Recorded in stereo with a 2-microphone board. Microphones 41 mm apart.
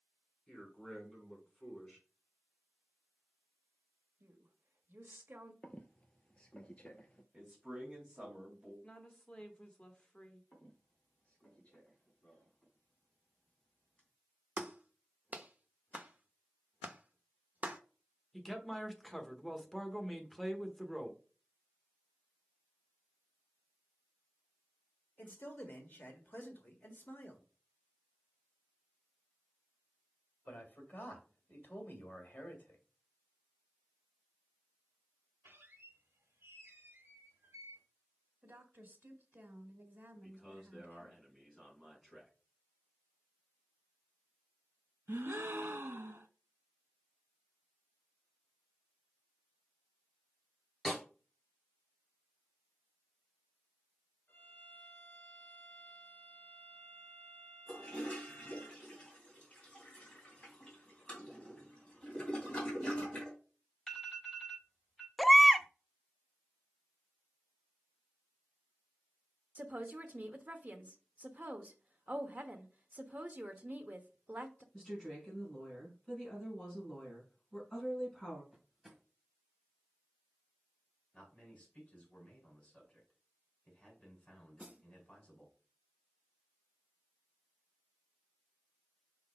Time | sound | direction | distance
0.5 | a man speaking | 15° left (ahead or behind) | 4.5 m
4.2 | a woman speaking | 55° right (ahead or behind) | 1.4 m
5.6 | a squeak | 30° left (ahead or behind) | 0.9 m
7.3 | a man speaking | 10° right (ahead or behind) | 3 m
8.8 | a woman speaking | 25° left (ahead or behind) | 1.2 m
10.5 | a squeak | 30° left (ahead or behind) | 3 m
14.6 | a clap | 35° right (ahead or behind) | 0.7 m
18.3 | a man speaking | 10° left (ahead or behind) | 1.1 m
25.2 | a man speaking | 45° left (ahead or behind) | 1.5 m
30.5 | a man speaking | 45° left (ahead or behind) | 1.8 m
35.5 | a squeak | 70° right (ahead or behind) | 1.7 m
38.4 | a woman speaking | 45° right (ahead or behind) | 1.5 m
40.2 | a man speaking | 5° left (ahead or behind) | 4 m
45.1 | a gasp | 60° right (ahead or behind) | 0.7 m
50.9 | a snare drum | 10° left (ahead or behind) | 1.9 m
54.3 | a violin | 50° left (ahead or behind) | 1.7 m
57.7 | a toilet flushing | 25° left (ahead or behind) | 2.5 m
63.9 | an alarm | 5° left (ahead or behind) | 4 m
65.2 | a baby crying | centre (ahead or behind) | 0.5 m
69.5 | a woman speaking | 35° right (ahead or behind) | 0.9 m
74.7 | a woman speaking | 15° left (ahead or behind) | 4 m
78.5 | a drawer | 5° right (ahead or behind) | 1.9 m
81.1 | a man speaking | 25° left (ahead or behind) | 4 m
84.6 | a snare drum | 35° right (ahead or behind) | 0.7 m